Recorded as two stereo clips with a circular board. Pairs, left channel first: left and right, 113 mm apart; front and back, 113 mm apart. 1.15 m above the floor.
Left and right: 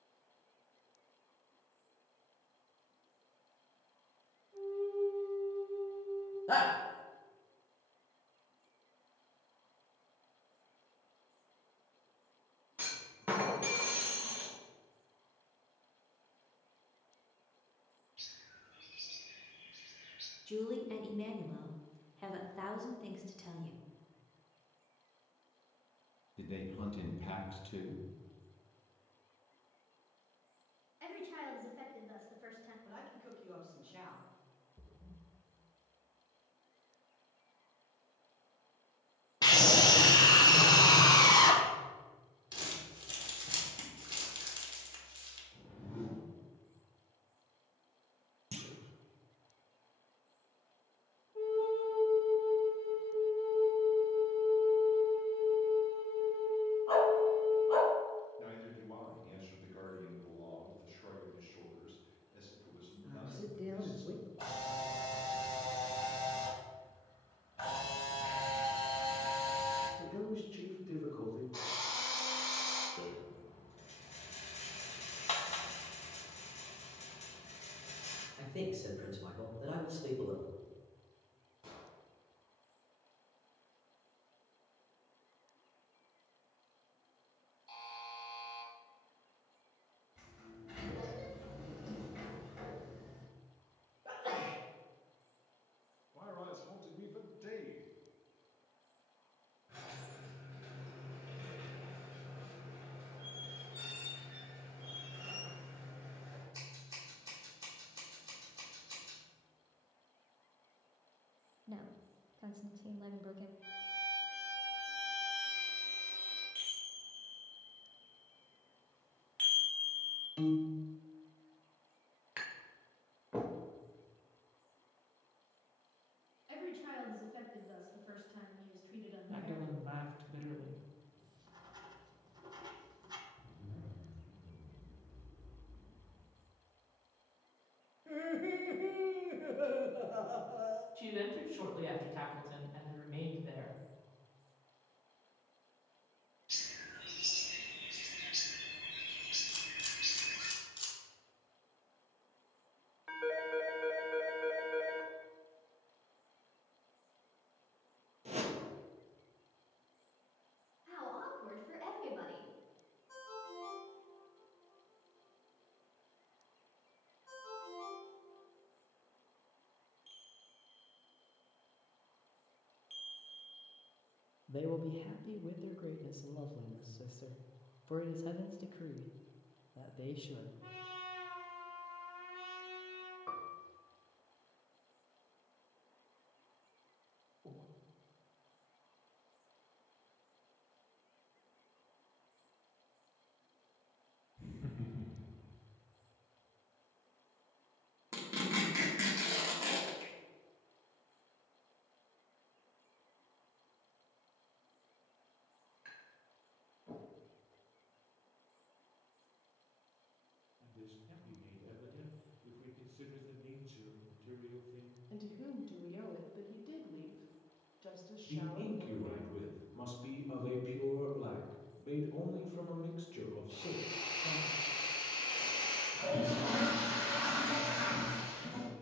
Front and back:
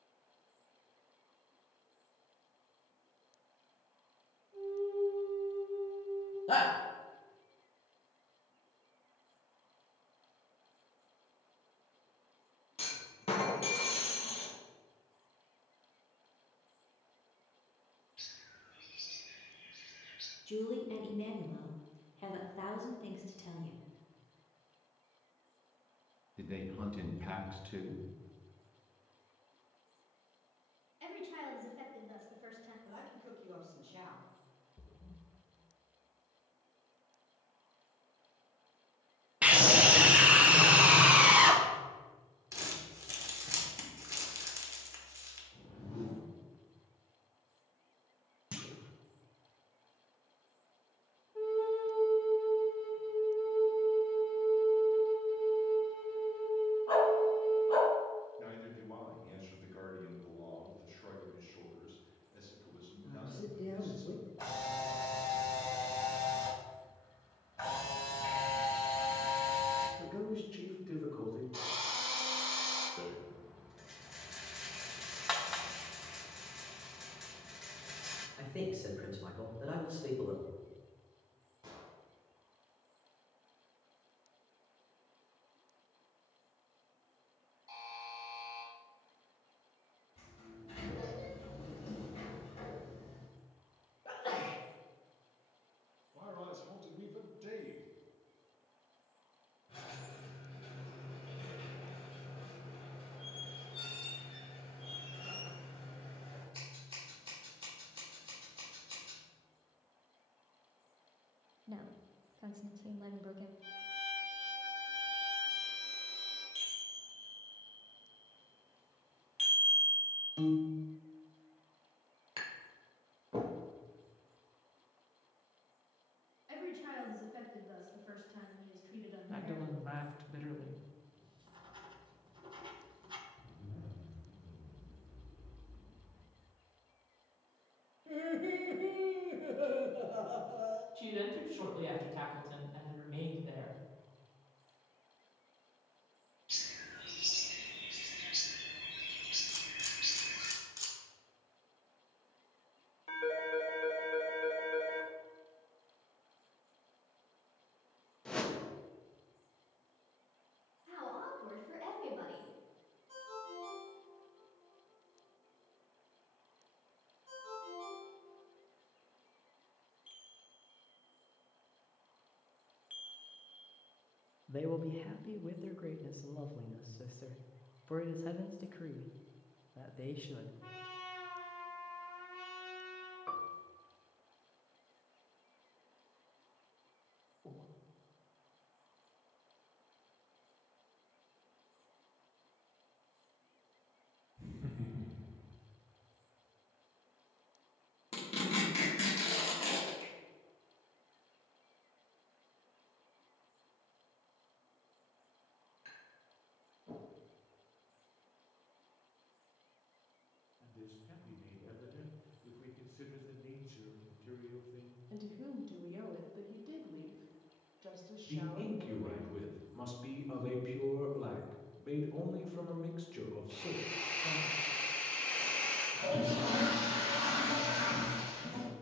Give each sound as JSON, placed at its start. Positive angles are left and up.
{"t": 4.5, "sound": "a flute", "azimuth_deg": -165, "distance_m": 3.0}
{"t": 6.5, "sound": "a shout", "azimuth_deg": 25, "distance_m": 0.8}
{"t": 12.8, "sound": "a clunk", "azimuth_deg": -15, "distance_m": 1.0}
{"t": 18.2, "sound": "a bird", "azimuth_deg": -80, "distance_m": 1.4}
{"t": 20.5, "sound": "a woman speaking", "azimuth_deg": 5, "distance_m": 1.2}
{"t": 26.4, "sound": "a man speaking", "azimuth_deg": 105, "distance_m": 0.9}
{"t": 31.0, "sound": "a woman speaking", "azimuth_deg": -155, "distance_m": 1.6}
{"t": 32.9, "sound": "a man speaking", "azimuth_deg": -165, "distance_m": 2.5}
{"t": 34.8, "sound": "a splash", "azimuth_deg": -50, "distance_m": 0.6}
{"t": 39.4, "sound": "a scream", "azimuth_deg": 110, "distance_m": 0.8}
{"t": 42.5, "sound": "crumpling", "azimuth_deg": -125, "distance_m": 1.1}
{"t": 45.5, "sound": "a whoosh", "azimuth_deg": 20, "distance_m": 1.8}
{"t": 48.5, "sound": "a clunk", "azimuth_deg": -100, "distance_m": 0.5}
{"t": 51.4, "sound": "a flute", "azimuth_deg": 80, "distance_m": 0.9}
{"t": 56.9, "sound": "a dog barking", "azimuth_deg": 35, "distance_m": 2.5}
{"t": 58.4, "sound": "a man speaking", "azimuth_deg": 50, "distance_m": 1.7}
{"t": 63.0, "sound": "a man speaking", "azimuth_deg": -15, "distance_m": 0.7}
{"t": 64.4, "sound": "a camera shutter", "azimuth_deg": 55, "distance_m": 2.0}
{"t": 70.0, "sound": "a man speaking", "azimuth_deg": 85, "distance_m": 1.4}
{"t": 71.5, "sound": "a drill", "azimuth_deg": 145, "distance_m": 1.7}
{"t": 73.0, "sound": "a rattle", "azimuth_deg": 95, "distance_m": 0.7}
{"t": 78.4, "sound": "a man speaking", "azimuth_deg": -105, "distance_m": 1.7}
{"t": 81.6, "sound": "an explosion", "azimuth_deg": -135, "distance_m": 2.5}
{"t": 87.7, "sound": "a buzzer", "azimuth_deg": 130, "distance_m": 1.8}
{"t": 90.2, "sound": "a sliding door", "azimuth_deg": -10, "distance_m": 2.0}
{"t": 94.0, "sound": "a sneeze", "azimuth_deg": -40, "distance_m": 1.4}
{"t": 96.1, "sound": "a man speaking", "azimuth_deg": 160, "distance_m": 1.2}
{"t": 99.7, "sound": "a squeak", "azimuth_deg": -25, "distance_m": 2.5}
{"t": 106.5, "sound": "scissors", "azimuth_deg": -150, "distance_m": 3.0}
{"t": 111.7, "sound": "a woman speaking", "azimuth_deg": -135, "distance_m": 0.6}
{"t": 113.6, "sound": "a violin", "azimuth_deg": 170, "distance_m": 3.0}
{"t": 116.5, "sound": "a chime", "azimuth_deg": 170, "distance_m": 1.9}
{"t": 120.4, "sound": "a piano", "azimuth_deg": 165, "distance_m": 0.6}
{"t": 122.4, "sound": "tapping", "azimuth_deg": -165, "distance_m": 1.2}
{"t": 126.5, "sound": "a woman speaking", "azimuth_deg": -130, "distance_m": 2.5}
{"t": 129.3, "sound": "a woman speaking", "azimuth_deg": -95, "distance_m": 0.9}
{"t": 131.2, "sound": "writing", "azimuth_deg": -140, "distance_m": 0.5}
{"t": 133.4, "sound": "a zipper", "azimuth_deg": 5, "distance_m": 2.0}
{"t": 138.1, "sound": "laughter", "azimuth_deg": -155, "distance_m": 0.9}
{"t": 140.9, "sound": "a woman speaking", "azimuth_deg": -160, "distance_m": 3.0}
{"t": 146.5, "sound": "a bird", "azimuth_deg": -150, "distance_m": 2.5}
{"t": 149.5, "sound": "a camera shutter", "azimuth_deg": 125, "distance_m": 1.5}
{"t": 153.1, "sound": "a phone ringing", "azimuth_deg": -10, "distance_m": 1.1}
{"t": 158.2, "sound": "a whoosh", "azimuth_deg": -85, "distance_m": 0.7}
{"t": 160.9, "sound": "a woman speaking", "azimuth_deg": -175, "distance_m": 3.0}
{"t": 163.1, "sound": "a ringtone", "azimuth_deg": 160, "distance_m": 2.5}
{"t": 170.1, "sound": "a chime", "azimuth_deg": -100, "distance_m": 0.5}
{"t": 174.5, "sound": "a man speaking", "azimuth_deg": 75, "distance_m": 0.6}
{"t": 180.6, "sound": "a trumpet", "azimuth_deg": -55, "distance_m": 1.4}
{"t": 183.3, "sound": "a piano", "azimuth_deg": 85, "distance_m": 0.6}
{"t": 187.4, "sound": "breathing", "azimuth_deg": -90, "distance_m": 0.7}
{"t": 194.4, "sound": "laughter", "azimuth_deg": 140, "distance_m": 0.5}
{"t": 198.1, "sound": "tearing paper", "azimuth_deg": -25, "distance_m": 1.4}
{"t": 200.0, "sound": "a finger snap", "azimuth_deg": 40, "distance_m": 2.0}
{"t": 205.8, "sound": "tapping", "azimuth_deg": -170, "distance_m": 3.0}
{"t": 210.6, "sound": "a man speaking", "azimuth_deg": -70, "distance_m": 1.3}
{"t": 215.1, "sound": "a woman speaking", "azimuth_deg": 130, "distance_m": 1.2}
{"t": 218.3, "sound": "a man speaking", "azimuth_deg": 85, "distance_m": 1.3}
{"t": 223.5, "sound": "a hiss", "azimuth_deg": 70, "distance_m": 0.6}
{"t": 225.9, "sound": "a toilet flushing", "azimuth_deg": -160, "distance_m": 3.0}